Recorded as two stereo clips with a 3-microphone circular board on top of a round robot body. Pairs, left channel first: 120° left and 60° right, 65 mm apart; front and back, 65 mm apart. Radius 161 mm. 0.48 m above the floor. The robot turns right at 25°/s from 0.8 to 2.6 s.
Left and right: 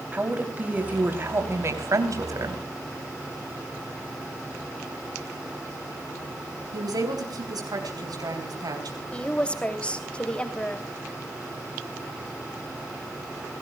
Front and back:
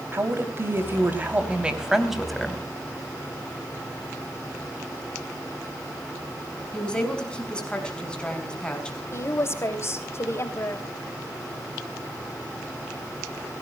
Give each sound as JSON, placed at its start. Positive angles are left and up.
{"t": 0.1, "sound": "a woman speaking", "azimuth_deg": -125, "distance_m": 3.0}
{"t": 6.7, "sound": "a woman speaking", "azimuth_deg": -75, "distance_m": 6.5}
{"t": 9.1, "sound": "a woman speaking", "azimuth_deg": 45, "distance_m": 3.0}